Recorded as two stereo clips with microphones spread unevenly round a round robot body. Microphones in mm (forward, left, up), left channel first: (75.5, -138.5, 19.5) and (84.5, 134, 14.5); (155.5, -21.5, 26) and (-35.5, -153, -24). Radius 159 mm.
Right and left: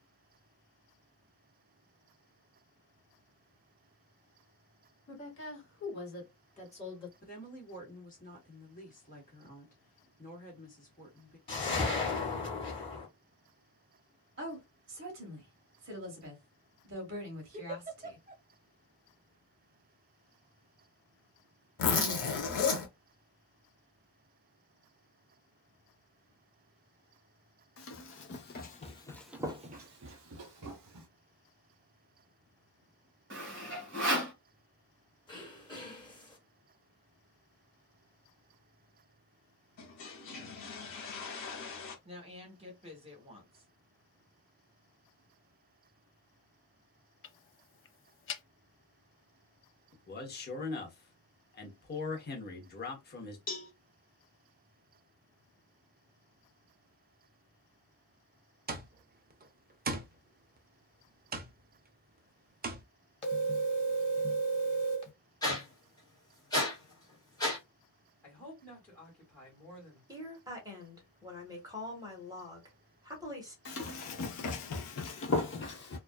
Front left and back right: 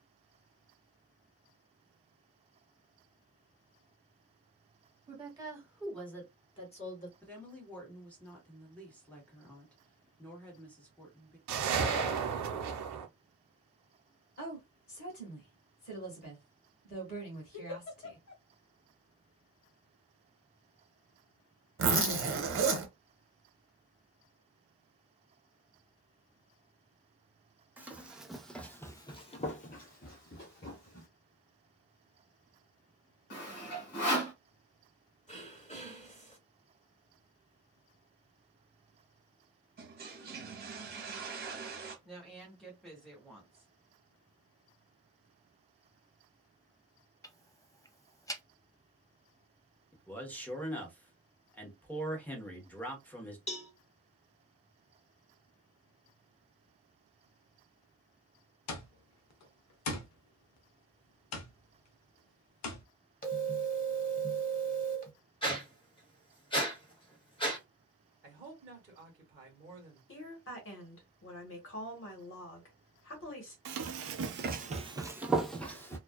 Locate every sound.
5.1 s a woman speaking: 105° right, 1.5 m; by 7.1 s 20° right, 1.6 m
7.2 s a woman speaking: 65° right, 1.5 m
11.5 s a whoosh: 165° right, 0.7 m
14.4 s a woman speaking: 90° left, 0.9 m
17.5 s a giggle: 25° left, 0.8 m
21.8 s a zipper: 115° right, 0.8 m
27.8 s running footsteps: 55° right, 1.0 m; by 31.1 s 80° left, 1.0 m
33.3 s sawing: 60° left, 1.2 m
35.3 s throat clearing: 25° right, 1.7 m
39.8 s a toilet flushing: 110° right, 1.1 m
42.0 s a woman speaking: 140° left, 0.9 m
47.2 s ticking: 40° right, 0.6 m
49.9 s a man speaking: 60° right, 1.0 m
53.5 s a cowbell: 35° right, 0.9 m
58.7 s an alarm clock: 35° left, 0.5 m
63.2 s a phone ringing: 20° right, 1.6 m
65.4 s a whoosh: 35° right, 1.2 m
68.2 s a man speaking: 175° right, 1.3 m
70.1 s a woman speaking: 20° left, 1.2 m
73.7 s running footsteps: 140° right, 0.7 m; by 76.0 s 40° right, 1.1 m